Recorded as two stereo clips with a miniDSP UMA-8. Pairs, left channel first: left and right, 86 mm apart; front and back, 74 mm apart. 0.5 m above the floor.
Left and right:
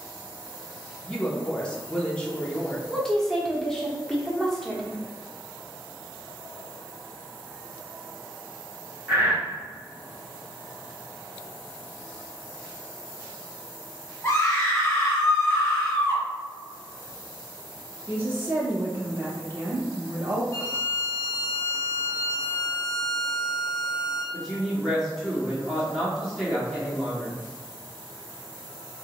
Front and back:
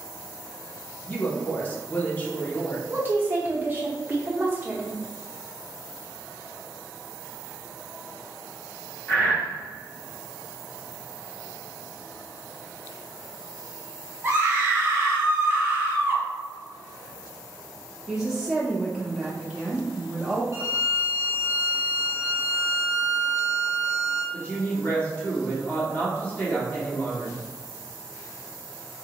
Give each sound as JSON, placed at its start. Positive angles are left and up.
{"t": 1.0, "sound": "a woman speaking", "azimuth_deg": 30, "distance_m": 0.7}
{"t": 2.9, "sound": "a woman speaking", "azimuth_deg": 170, "distance_m": 0.9}
{"t": 9.1, "sound": "breathing", "azimuth_deg": -45, "distance_m": 1.3}
{"t": 14.2, "sound": "a scream", "azimuth_deg": 140, "distance_m": 1.4}
{"t": 18.1, "sound": "a woman speaking", "azimuth_deg": -110, "distance_m": 0.8}
{"t": 20.5, "sound": "a violin", "azimuth_deg": 130, "distance_m": 1.2}
{"t": 24.3, "sound": "a woman speaking", "azimuth_deg": 0, "distance_m": 1.2}